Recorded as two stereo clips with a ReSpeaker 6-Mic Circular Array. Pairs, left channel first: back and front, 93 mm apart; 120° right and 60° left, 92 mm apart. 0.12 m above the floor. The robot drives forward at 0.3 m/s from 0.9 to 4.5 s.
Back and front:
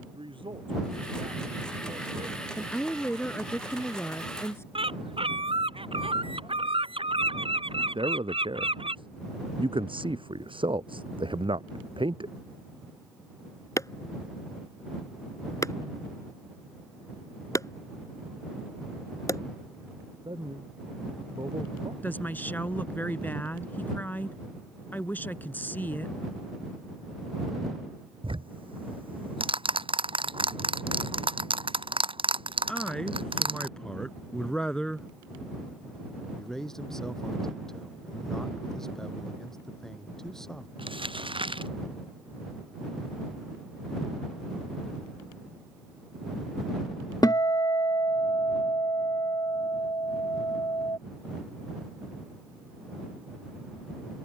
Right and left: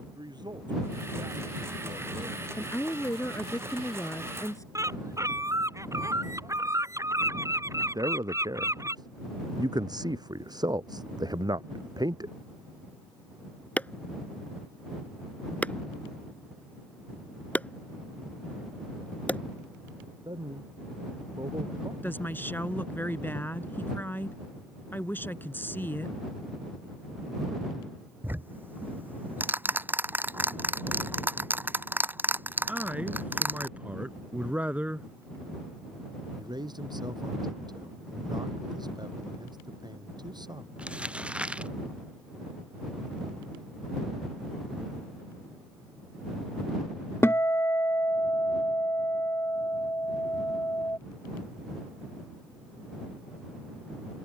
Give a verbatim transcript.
results. An hour later, our victim arrived and... There are the characters. You can see for yourselves they have not been painted. Does my shell look very bad? He cried. I wish I could see it. I, for my part, would rather... He raised himself on the tiptoe and knocked with his belly against the pane too softly.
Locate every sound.
0.1 s a man speaking: 20° left
2.6 s a woman speaking: 110° right; by 4.7 s 140° right
4.8 s a bird: 5° left
8.0 s a man speaking: 20° left
13.8 s chopping: straight behind
20.2 s a man speaking: 25° left
22.0 s a woman speaking: 145° right
28.2 s ticking: 10° right
32.7 s a man speaking: 110° left
36.4 s a man speaking: 95° left
40.8 s crumpling: 20° right
47.2 s a guitar: 170° right